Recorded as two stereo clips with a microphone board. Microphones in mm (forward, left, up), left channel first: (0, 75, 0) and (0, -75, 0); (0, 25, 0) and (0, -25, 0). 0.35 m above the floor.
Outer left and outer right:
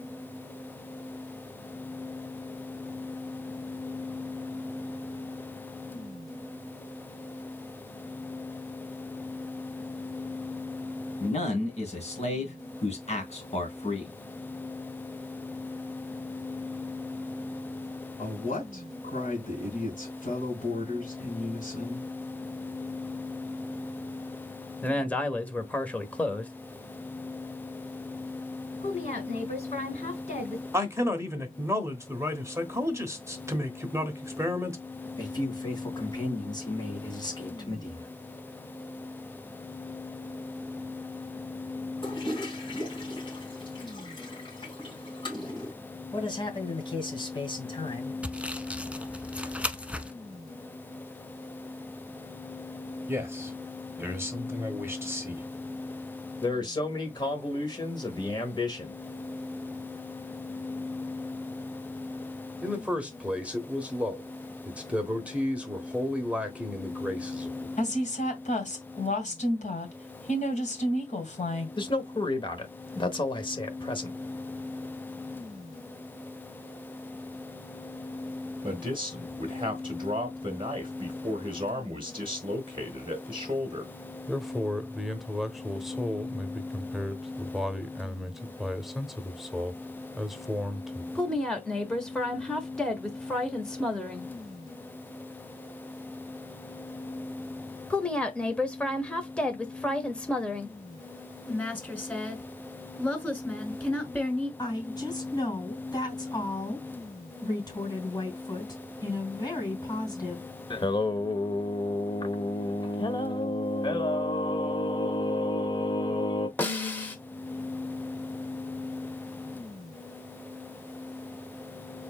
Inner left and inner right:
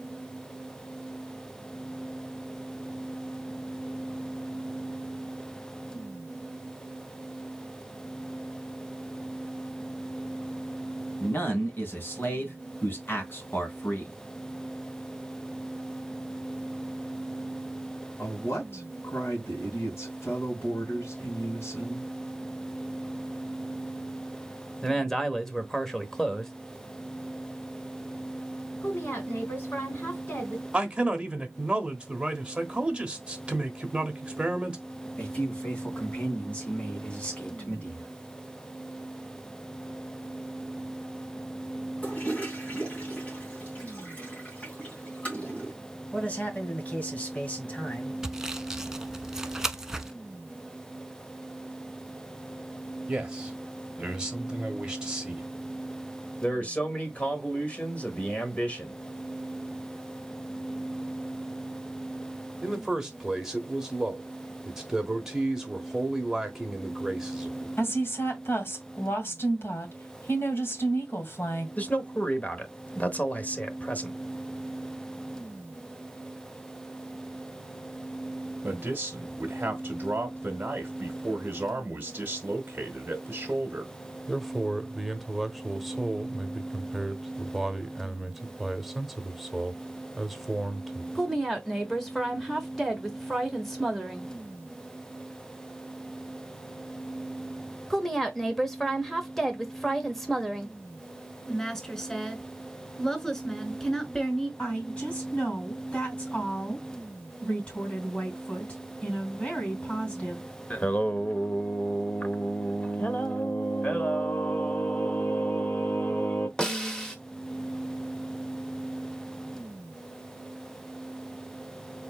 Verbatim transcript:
None is a slave whose acts are free. A what? Cried the idiot's fellow boarders in unison. The man's eyelids were partially closed. Pull me out, neighbors, for I'm half dead with... I cannot even acknowledge the right of psychologists to make hypnotic experiments. A few faithful companions he made his escape to Medina. What has happened in the case of space and time? Yes, there is something I wish to see. There are so many convolutions of the ambition. In the first place, it was low. Its devotees were wholly lacking in the graces of it. As he sat thus, lost in thought, he noticed an eagle flying. There's no hurry about it. That's all I say at present. Odysseus would have to drop the knife before his arm was dislocated at the shoulder. Therefore, the intellectual soul may be compared to the body animated by a sensitive soul, as formed to... Pull me out, neighbors, for I'm half dead with fright and smothering. Pull me out, neighbors, for I'm half dead with fright and smothering. The master said, loveless man cannot bear need. I just know, that's all, retorted Whitefoot in a very positive. Hello. Hello. Hello.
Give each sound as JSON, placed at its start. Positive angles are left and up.
{"t": 11.2, "sound": "a man speaking", "side_deg": 45, "distance_m": 2.5}
{"t": 18.2, "sound": "a woman speaking", "side_deg": 55, "distance_m": 3.0}
{"t": 24.8, "sound": "a man speaking", "side_deg": 10, "distance_m": 1.0}
{"t": 28.8, "sound": "a woman speaking", "side_deg": 45, "distance_m": 3.0}
{"t": 30.7, "sound": "a man speaking", "side_deg": -20, "distance_m": 1.1}
{"t": 35.2, "sound": "a man speaking", "side_deg": 30, "distance_m": 3.0}
{"t": 42.0, "sound": "a toilet flushing", "side_deg": 30, "distance_m": 3.0}
{"t": 46.1, "sound": "a man speaking", "side_deg": 30, "distance_m": 1.9}
{"t": 48.2, "sound": "sawing", "side_deg": -10, "distance_m": 0.6}
{"t": 53.1, "sound": "a man speaking", "side_deg": -15, "distance_m": 1.4}
{"t": 56.4, "sound": "a man speaking", "side_deg": 30, "distance_m": 1.8}
{"t": 62.6, "sound": "a man speaking", "side_deg": -10, "distance_m": 1.4}
{"t": 67.8, "sound": "a woman speaking", "side_deg": 50, "distance_m": 2.0}
{"t": 71.8, "sound": "a man speaking", "side_deg": 30, "distance_m": 0.9}
{"t": 78.6, "sound": "a man speaking", "side_deg": -35, "distance_m": 1.4}
{"t": 84.3, "sound": "a man speaking", "side_deg": 0, "distance_m": 1.0}
{"t": 91.2, "sound": "a woman speaking", "side_deg": 5, "distance_m": 1.3}
{"t": 97.9, "sound": "a woman speaking", "side_deg": 5, "distance_m": 1.2}
{"t": 101.5, "sound": "a woman speaking", "side_deg": 10, "distance_m": 2.0}
{"t": 104.6, "sound": "a woman speaking", "side_deg": 25, "distance_m": 3.5}
{"t": 110.7, "sound": "singing", "side_deg": 30, "distance_m": 0.8}
{"t": 116.6, "sound": "a snare drum", "side_deg": 10, "distance_m": 1.2}